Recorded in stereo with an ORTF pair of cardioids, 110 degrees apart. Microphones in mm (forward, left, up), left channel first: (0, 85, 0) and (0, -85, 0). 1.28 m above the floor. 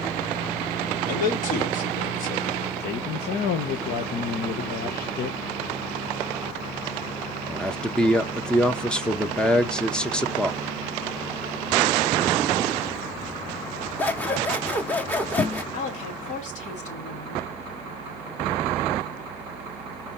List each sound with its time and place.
1.1 s a man speaking: 50° left, 4 m
2.8 s a man speaking: 60° left, 1.3 m
7.5 s a man speaking: 5° left, 0.8 m
14.0 s scissors: 10° left, 1.5 m
15.7 s a woman speaking: 45° left, 4.5 m